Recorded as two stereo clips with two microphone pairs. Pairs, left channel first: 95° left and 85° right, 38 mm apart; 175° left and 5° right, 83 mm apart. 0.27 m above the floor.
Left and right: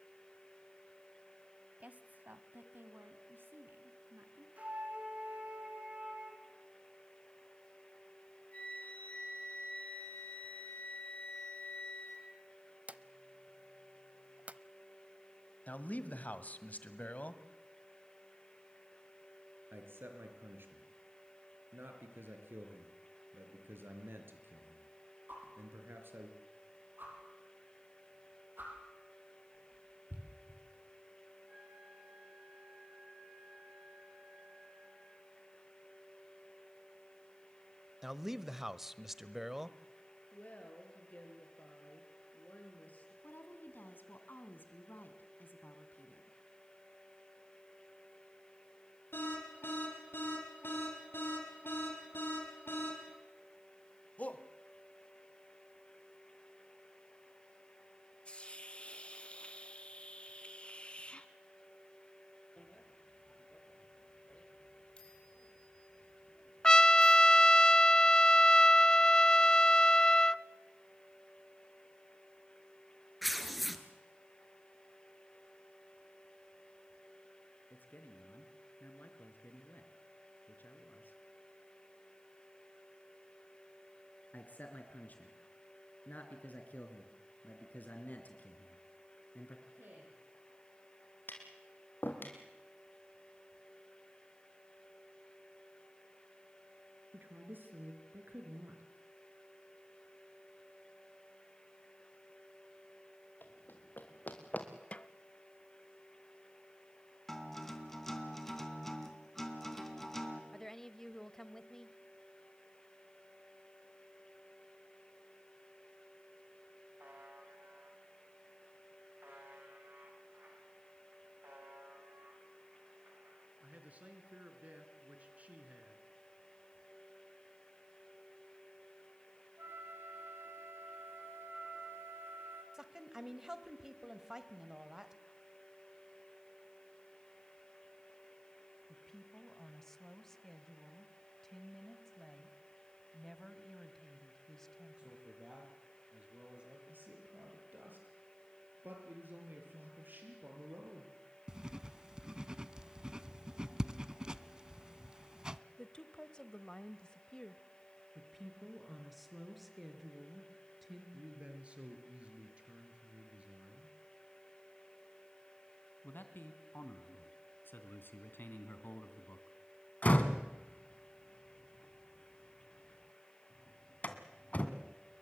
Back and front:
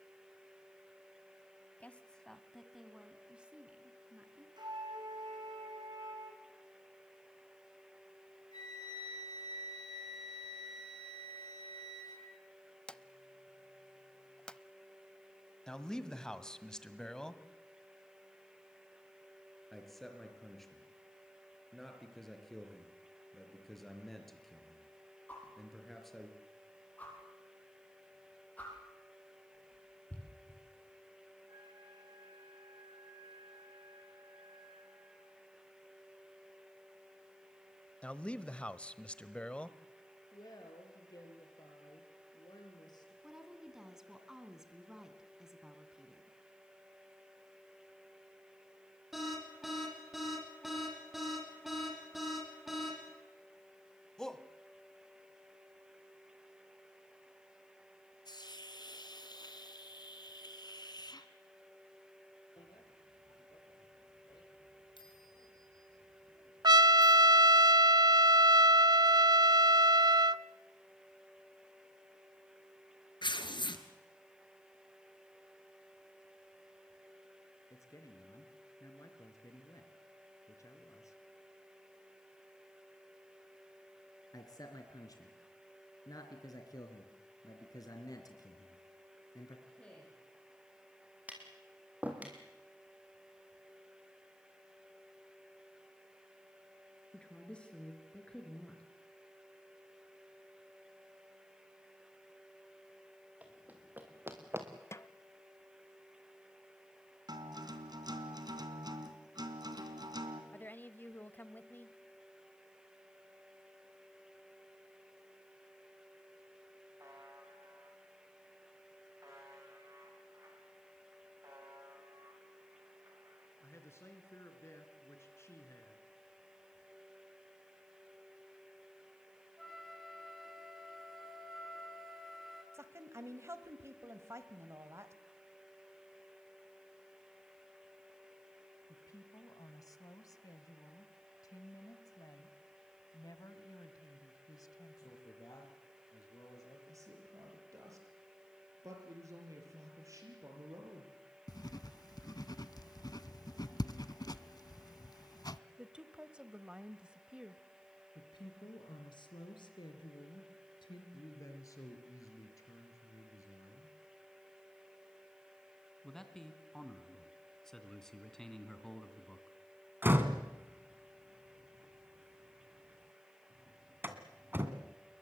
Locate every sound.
1.8 s a woman speaking: 120° right, 1.4 m; by 4.5 s 75° right, 3 m
4.6 s a flute: 35° right, 4 m
8.5 s a flute: 150° left, 4.5 m
12.9 s a drawer: 115° right, 0.7 m
15.7 s a man speaking: 95° left, 1.8 m
19.7 s a man speaking: 100° right, 4.5 m
25.3 s a whoosh: 115° right, 8.5 m
31.5 s a flute: 25° right, 10 m
38.0 s a man speaking: 150° right, 1.0 m
40.3 s a woman speaking: 140° left, 5.5 m
43.2 s a woman speaking: 75° left, 2.5 m
49.1 s an alarm: 80° left, 7 m
54.2 s a shout: 95° left, 1.6 m
58.2 s a hiss: 155° left, 1.7 m
62.6 s a bicycle bell: 155° left, 6 m
66.6 s a trumpet: 25° left, 0.5 m
73.2 s tearing paper: 175° right, 2.5 m
77.7 s a man speaking: 130° left, 3.5 m
84.3 s a man speaking: 135° left, 3.5 m
89.7 s a woman speaking: 110° right, 9.5 m
91.3 s tapping: 65° left, 4 m
97.1 s a woman speaking: 110° right, 3.5 m
103.4 s running footsteps: 65° left, 4.5 m; by 104.7 s 50° left, 3.5 m
104.9 s a snare drum: 135° left, 0.9 m
107.3 s a guitar: 15° left, 3 m
110.5 s a woman speaking: 155° left, 0.9 m
117.0 s a buzzer: 55° right, 5.5 m
123.6 s a man speaking: 130° right, 3.5 m
129.6 s a flute: 100° right, 3.5 m
132.7 s a woman speaking: 20° right, 1.7 m
138.9 s a woman speaking: 170° left, 1.8 m
145.0 s a man speaking: 145° right, 8.5 m
146.9 s a man speaking: 55° right, 6.5 m
151.5 s writing: 155° right, 0.8 m
155.8 s a woman speaking: 60° left, 1.0 m
158.2 s a woman speaking: 175° right, 3.5 m
161.1 s a man speaking: 140° right, 4 m
166.0 s a man speaking: 90° left, 2.5 m
170.0 s a door slam: 55° left, 2 m